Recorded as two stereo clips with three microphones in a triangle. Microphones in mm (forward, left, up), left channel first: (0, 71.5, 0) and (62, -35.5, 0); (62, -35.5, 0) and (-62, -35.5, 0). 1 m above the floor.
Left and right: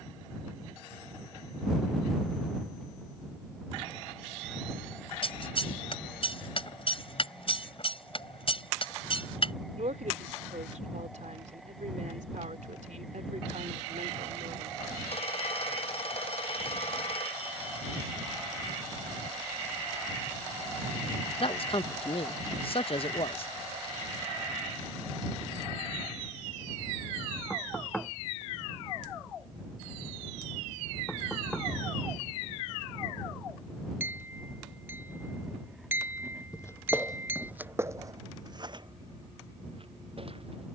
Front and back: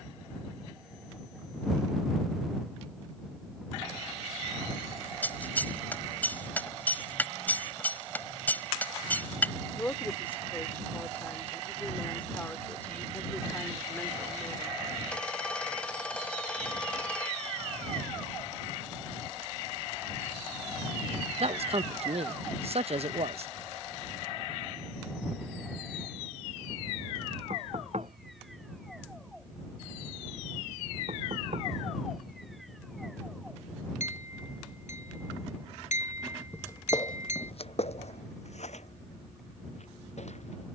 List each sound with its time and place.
5.2 s scissors: 75° left
9.8 s a woman speaking: 75° right
15.1 s a phone ringing: 80° left
21.4 s a man speaking: 155° left
27.5 s knocking: 155° right
34.0 s a clink: 15° left
36.5 s footsteps: 70° left; by 40.7 s 25° right